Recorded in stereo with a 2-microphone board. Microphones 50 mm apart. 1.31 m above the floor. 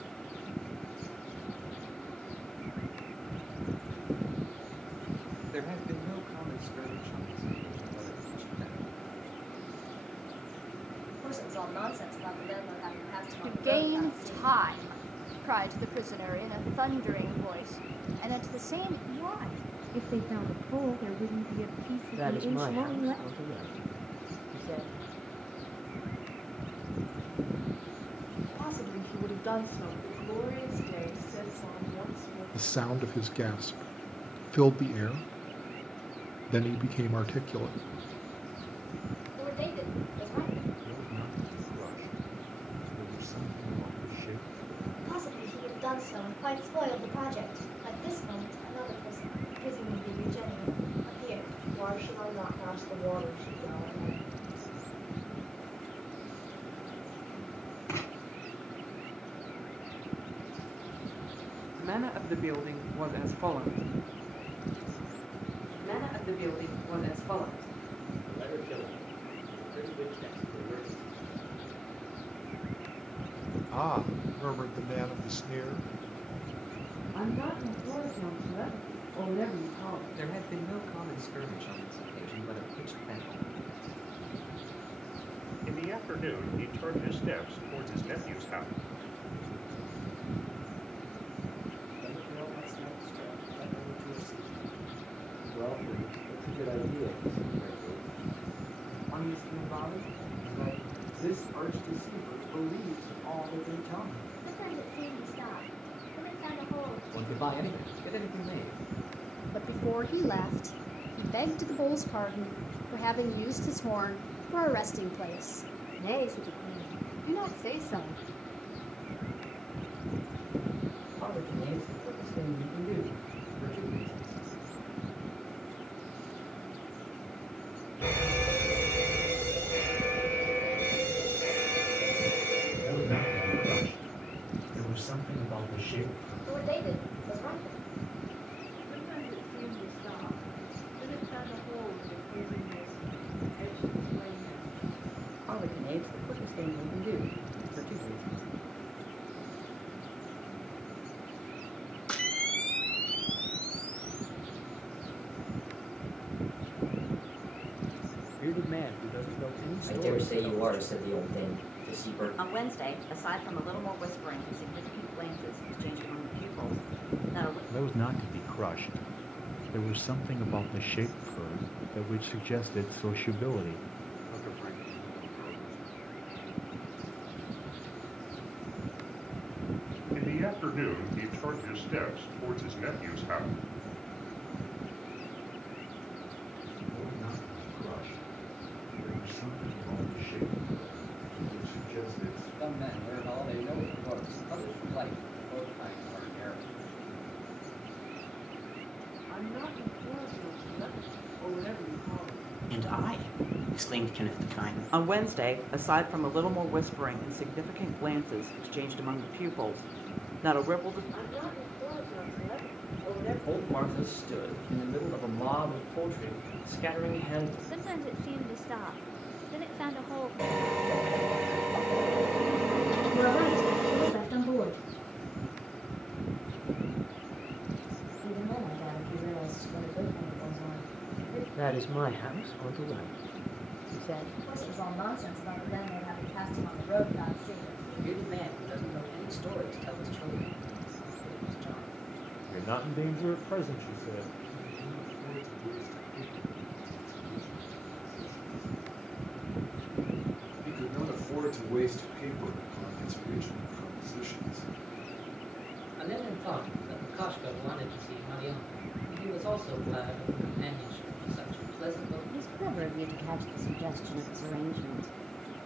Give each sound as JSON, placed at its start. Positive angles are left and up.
{"t": 5.5, "sound": "a man speaking", "side_deg": -20, "distance_m": 1.0}
{"t": 11.2, "sound": "a woman speaking", "side_deg": 5, "distance_m": 2.5}
{"t": 13.4, "sound": "a woman speaking", "side_deg": -80, "distance_m": 0.6}
{"t": 19.1, "sound": "a woman speaking", "side_deg": -40, "distance_m": 0.6}
{"t": 22.2, "sound": "a woman speaking", "side_deg": -30, "distance_m": 0.8}
{"t": 28.6, "sound": "a woman speaking", "side_deg": 40, "distance_m": 1.4}
{"t": 30.0, "sound": "a woman speaking", "side_deg": 60, "distance_m": 4.0}
{"t": 32.5, "sound": "a man speaking", "side_deg": 20, "distance_m": 0.5}
{"t": 39.4, "sound": "a woman speaking", "side_deg": 35, "distance_m": 3.0}
{"t": 40.9, "sound": "a man speaking", "side_deg": -85, "distance_m": 0.8}
{"t": 45.0, "sound": "a woman speaking", "side_deg": 5, "distance_m": 5.0}
{"t": 51.7, "sound": "a woman speaking", "side_deg": 10, "distance_m": 6.5}
{"t": 57.9, "sound": "writing", "side_deg": 80, "distance_m": 3.5}
{"t": 61.8, "sound": "a woman speaking", "side_deg": -45, "distance_m": 0.7}
{"t": 65.8, "sound": "a woman speaking", "side_deg": 25, "distance_m": 4.5}
{"t": 68.3, "sound": "a man speaking", "side_deg": 0, "distance_m": 6.0}
{"t": 73.7, "sound": "a man speaking", "side_deg": 15, "distance_m": 0.7}
{"t": 77.1, "sound": "a woman speaking", "side_deg": 25, "distance_m": 1.7}
{"t": 80.2, "sound": "a man speaking", "side_deg": 20, "distance_m": 1.6}
{"t": 85.7, "sound": "a man speaking", "side_deg": -5, "distance_m": 1.4}
{"t": 92.0, "sound": "a man speaking", "side_deg": -15, "distance_m": 2.5}
{"t": 95.5, "sound": "a man speaking", "side_deg": 25, "distance_m": 5.0}
{"t": 98.8, "sound": "a man speaking", "side_deg": 25, "distance_m": 6.0}
{"t": 104.4, "sound": "a woman speaking", "side_deg": 80, "distance_m": 2.0}
{"t": 107.1, "sound": "a man speaking", "side_deg": 65, "distance_m": 1.2}
{"t": 109.5, "sound": "a woman speaking", "side_deg": 80, "distance_m": 0.7}
{"t": 116.0, "sound": "a woman speaking", "side_deg": 65, "distance_m": 0.9}
{"t": 121.2, "sound": "a man speaking", "side_deg": 5, "distance_m": 6.0}
{"t": 128.0, "sound": "a fire alarm", "side_deg": 45, "distance_m": 4.0}
{"t": 132.8, "sound": "a man speaking", "side_deg": 30, "distance_m": 6.0}
{"t": 136.5, "sound": "a woman speaking", "side_deg": 75, "distance_m": 4.0}
{"t": 138.9, "sound": "a woman speaking", "side_deg": 30, "distance_m": 4.0}
{"t": 145.5, "sound": "a man speaking", "side_deg": -35, "distance_m": 1.0}
{"t": 152.1, "sound": "a camera shutter", "side_deg": 25, "distance_m": 0.9}
{"t": 158.4, "sound": "a man speaking", "side_deg": 55, "distance_m": 0.6}
{"t": 159.9, "sound": "a man speaking", "side_deg": 40, "distance_m": 6.0}
{"t": 162.4, "sound": "a woman speaking", "side_deg": 40, "distance_m": 1.4}
{"t": 167.7, "sound": "a man speaking", "side_deg": 35, "distance_m": 0.5}
{"t": 174.3, "sound": "a man speaking", "side_deg": 65, "distance_m": 1.8}
{"t": 180.2, "sound": "a man speaking", "side_deg": -20, "distance_m": 1.8}
{"t": 186.9, "sound": "a man speaking", "side_deg": 20, "distance_m": 4.0}
{"t": 192.6, "sound": "a man speaking", "side_deg": 20, "distance_m": 7.0}
{"t": 199.3, "sound": "a woman speaking", "side_deg": 0, "distance_m": 2.5}
{"t": 202.7, "sound": "a man speaking", "side_deg": 10, "distance_m": 1.5}
{"t": 204.9, "sound": "a woman speaking", "side_deg": -45, "distance_m": 0.8}
{"t": 211.1, "sound": "a woman speaking", "side_deg": 35, "distance_m": 6.0}
{"t": 213.5, "sound": "a man speaking", "side_deg": 35, "distance_m": 1.9}
{"t": 217.7, "sound": "a woman speaking", "side_deg": -15, "distance_m": 0.6}
{"t": 220.4, "sound": "a drill", "side_deg": -10, "distance_m": 4.5}
{"t": 223.1, "sound": "a woman speaking", "side_deg": 75, "distance_m": 2.5}
{"t": 228.2, "sound": "a woman speaking", "side_deg": 30, "distance_m": 5.0}
{"t": 231.6, "sound": "a woman speaking", "side_deg": 25, "distance_m": 0.8}
{"t": 234.5, "sound": "a woman speaking", "side_deg": 80, "distance_m": 1.9}
{"t": 238.0, "sound": "a man speaking", "side_deg": 0, "distance_m": 3.0}
{"t": 242.5, "sound": "a man speaking", "side_deg": 55, "distance_m": 0.6}
{"t": 244.5, "sound": "a man speaking", "side_deg": 90, "distance_m": 4.0}
{"t": 250.6, "sound": "a man speaking", "side_deg": 15, "distance_m": 6.0}
{"t": 256.0, "sound": "a man speaking", "side_deg": -25, "distance_m": 5.0}
{"t": 262.3, "sound": "a woman speaking", "side_deg": -40, "distance_m": 0.5}